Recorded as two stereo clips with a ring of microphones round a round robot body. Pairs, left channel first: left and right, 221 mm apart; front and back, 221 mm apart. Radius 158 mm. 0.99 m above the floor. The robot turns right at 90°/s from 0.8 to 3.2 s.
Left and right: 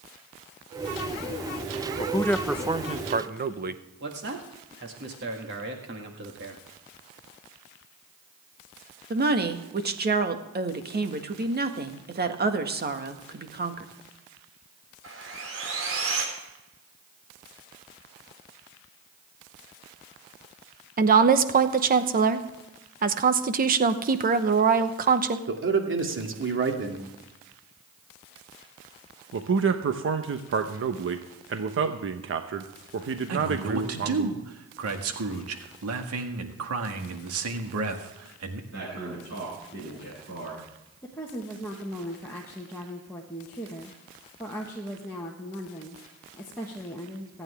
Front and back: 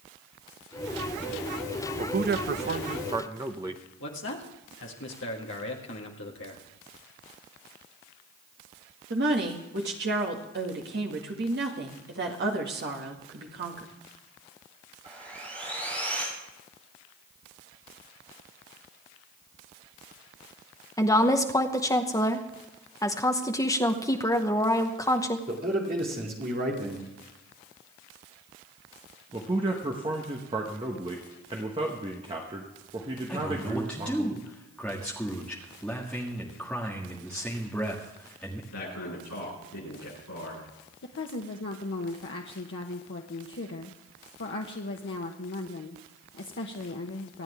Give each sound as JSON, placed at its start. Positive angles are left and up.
{"t": 2.0, "sound": "a man speaking", "azimuth_deg": 140, "distance_m": 1.0}
{"t": 4.0, "sound": "a man speaking", "azimuth_deg": -40, "distance_m": 1.9}
{"t": 9.1, "sound": "a woman speaking", "azimuth_deg": -130, "distance_m": 1.8}
{"t": 15.0, "sound": "sawing", "azimuth_deg": -105, "distance_m": 4.0}
{"t": 21.0, "sound": "a woman speaking", "azimuth_deg": -70, "distance_m": 0.9}
{"t": 25.5, "sound": "a man speaking", "azimuth_deg": -120, "distance_m": 2.5}
{"t": 29.3, "sound": "a man speaking", "azimuth_deg": -110, "distance_m": 1.0}
{"t": 33.3, "sound": "a man speaking", "azimuth_deg": -85, "distance_m": 1.8}
{"t": 38.7, "sound": "a man speaking", "azimuth_deg": -35, "distance_m": 9.0}
{"t": 41.0, "sound": "a woman speaking", "azimuth_deg": 10, "distance_m": 1.1}